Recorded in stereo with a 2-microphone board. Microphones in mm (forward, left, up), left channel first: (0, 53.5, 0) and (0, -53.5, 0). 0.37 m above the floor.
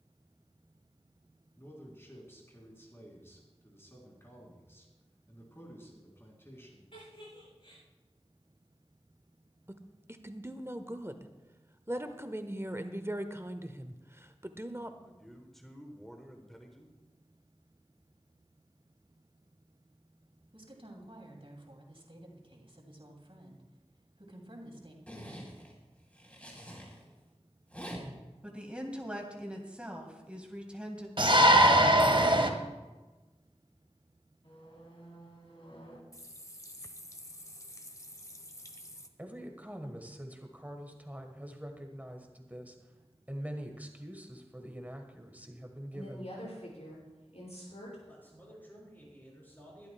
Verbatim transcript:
Northern ships carried slaves to the southern colonies and the produce of the plantation. But it can do no good. Let him come in here and be very kind to him, but do not... You too, Warner and Pennington? Wiskett to inquire, therefore, the state of the case of his old friend, who confirmed the statement. But the intellect in itself is retentive. Every economist since Ricardo's time has recognized this, and many excuses for the inaccuracy have been given. And then the other figure in skirt. But some other German aviators saw the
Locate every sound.
1.6 s a man speaking: 20° left (ahead or behind), 4 m
6.9 s a giggle: 60° left (ahead or behind), 7.5 m
9.7 s a woman speaking: 25° right (ahead or behind), 0.8 m
15.0 s a man speaking: 5° left (ahead or behind), 1.3 m
20.5 s a woman speaking: 55° right (ahead or behind), 3 m
25.1 s a zipper: 10° left (ahead or behind), 3 m
28.4 s a woman speaking: 10° right (ahead or behind), 2 m
31.2 s a shout: 50° right (ahead or behind), 1.5 m
34.4 s a squeak: 55° left (ahead or behind), 2.5 m
36.1 s a running tap: 30° left (ahead or behind), 0.9 m
39.2 s a woman speaking: 15° right (ahead or behind), 1.7 m
45.9 s a woman speaking: 85° left, 7.5 m
48.1 s a man speaking: 15° left (ahead or behind), 6.5 m